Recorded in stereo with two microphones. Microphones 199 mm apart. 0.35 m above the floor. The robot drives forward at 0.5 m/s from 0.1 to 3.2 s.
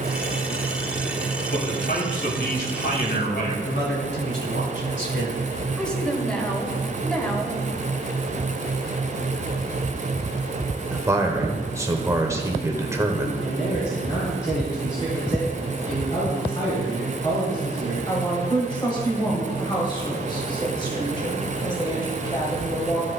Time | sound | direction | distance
1.5 | a man speaking | 55° left (ahead or behind) | 2.5 m
3.6 | a man speaking | 65° left (ahead or behind) | 3 m
5.8 | a woman speaking | 5° left (ahead or behind) | 1.5 m
10.9 | a man speaking | 15° right (ahead or behind) | 1.1 m
13.4 | a man speaking | 25° left (ahead or behind) | 3 m
18.1 | a woman speaking | 25° left (ahead or behind) | 1.8 m